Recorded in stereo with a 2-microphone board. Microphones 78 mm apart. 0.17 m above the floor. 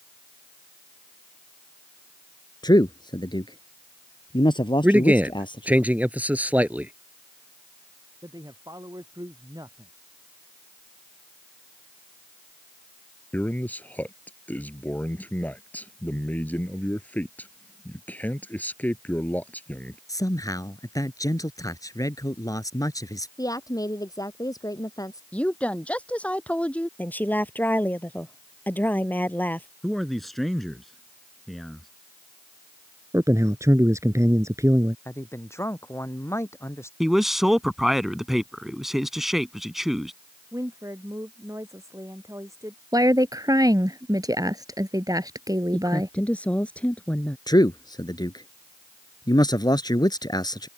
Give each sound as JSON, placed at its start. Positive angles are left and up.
{"t": 2.6, "sound": "a man speaking", "side_deg": 60}
{"t": 4.8, "sound": "a man speaking", "side_deg": -20}
{"t": 8.2, "sound": "a man speaking", "side_deg": -50}
{"t": 13.3, "sound": "a man speaking", "side_deg": 20}
{"t": 20.1, "sound": "a man speaking", "side_deg": 45}
{"t": 23.4, "sound": "a woman speaking", "side_deg": 45}
{"t": 25.3, "sound": "a woman speaking", "side_deg": 15}
{"t": 27.0, "sound": "a woman speaking", "side_deg": 20}
{"t": 29.8, "sound": "a man speaking", "side_deg": 0}
{"t": 33.1, "sound": "a man speaking", "side_deg": -40}
{"t": 35.0, "sound": "a man speaking", "side_deg": 30}
{"t": 37.0, "sound": "a man speaking", "side_deg": -5}
{"t": 40.5, "sound": "a woman speaking", "side_deg": -40}
{"t": 42.9, "sound": "a woman speaking", "side_deg": -50}
{"t": 45.7, "sound": "a woman speaking", "side_deg": 15}
{"t": 47.5, "sound": "a man speaking", "side_deg": 55}